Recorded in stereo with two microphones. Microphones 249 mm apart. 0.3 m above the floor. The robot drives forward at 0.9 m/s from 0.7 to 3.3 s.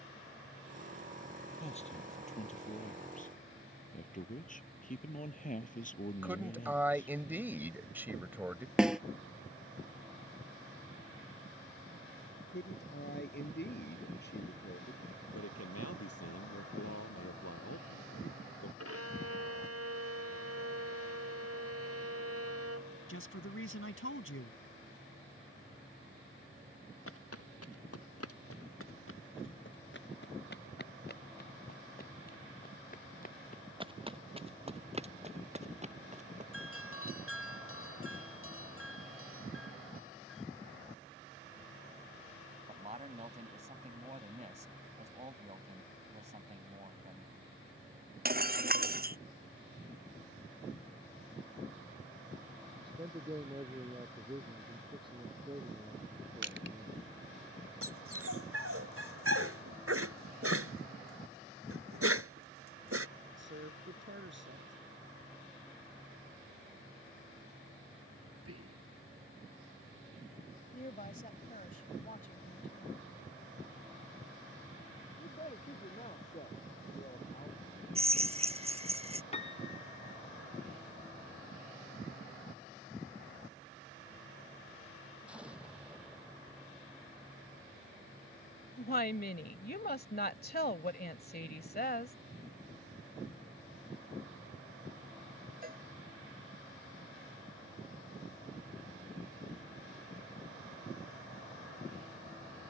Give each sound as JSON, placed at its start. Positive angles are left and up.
{"t": 1.6, "sound": "a man speaking", "side_deg": 25}
{"t": 6.2, "sound": "a man speaking", "side_deg": -10}
{"t": 8.8, "sound": "a snare drum", "side_deg": -5}
{"t": 12.5, "sound": "a man speaking", "side_deg": 45}
{"t": 15.3, "sound": "a man speaking", "side_deg": 80}
{"t": 18.8, "sound": "a violin", "side_deg": -75}
{"t": 23.1, "sound": "a man speaking", "side_deg": 60}
{"t": 27.1, "sound": "footsteps", "side_deg": 65}
{"t": 33.8, "sound": "footsteps", "side_deg": -20}
{"t": 36.5, "sound": "a doorbell", "side_deg": 60}
{"t": 42.7, "sound": "a man speaking", "side_deg": -30}
{"t": 48.2, "sound": "breaking glass", "side_deg": -40}
{"t": 52.8, "sound": "a man speaking", "side_deg": -20}
{"t": 56.4, "sound": "crushing", "side_deg": -50}
{"t": 57.8, "sound": "a dog barking", "side_deg": -70}
{"t": 63.4, "sound": "a woman speaking", "side_deg": -50}
{"t": 68.4, "sound": "whispering", "side_deg": -80}
{"t": 70.7, "sound": "a woman speaking", "side_deg": 35}
{"t": 75.2, "sound": "a man speaking", "side_deg": 30}
{"t": 78.0, "sound": "a drill", "side_deg": -25}
{"t": 79.3, "sound": "a piano", "side_deg": 25}
{"t": 85.3, "sound": "an explosion", "side_deg": -5}
{"t": 88.8, "sound": "a woman speaking", "side_deg": 40}
{"t": 95.6, "sound": "a cowbell", "side_deg": -40}